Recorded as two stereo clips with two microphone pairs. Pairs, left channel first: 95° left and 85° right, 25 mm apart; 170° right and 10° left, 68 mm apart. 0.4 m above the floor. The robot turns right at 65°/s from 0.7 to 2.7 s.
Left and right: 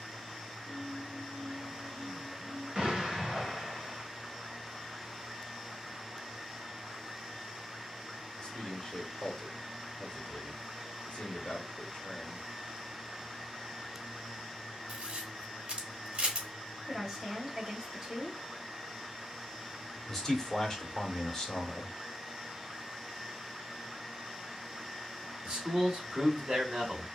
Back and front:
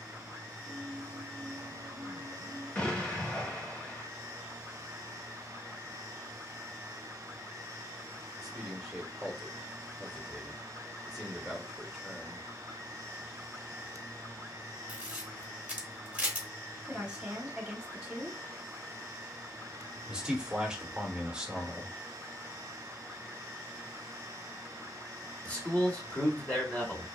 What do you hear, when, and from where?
2.8 s an explosion: 110° right, 0.9 m
8.4 s a man speaking: 105° left, 0.9 m
14.9 s a camera shutter: 55° right, 0.9 m
16.8 s a woman speaking: 5° left, 1.4 m
20.1 s a man speaking: 65° left, 0.8 m
25.4 s a man speaking: 115° right, 1.0 m